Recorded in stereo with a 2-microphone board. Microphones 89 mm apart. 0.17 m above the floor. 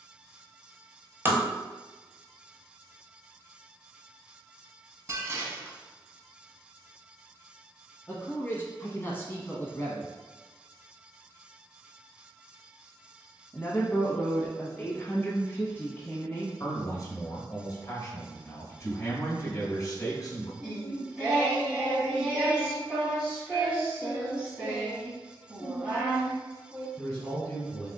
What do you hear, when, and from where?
1.2 s tapping: 25° right (ahead or behind), 0.8 m
5.1 s dishes clattering: 30° right (ahead or behind), 0.8 m
8.1 s a man speaking: 25° left (ahead or behind), 1.0 m
13.5 s a woman speaking: 20° left (ahead or behind), 1.0 m
16.6 s a man speaking: 40° left (ahead or behind), 1.5 m
20.6 s singing: 10° right (ahead or behind), 1.4 m
27.0 s a man speaking: 10° left (ahead or behind), 2.0 m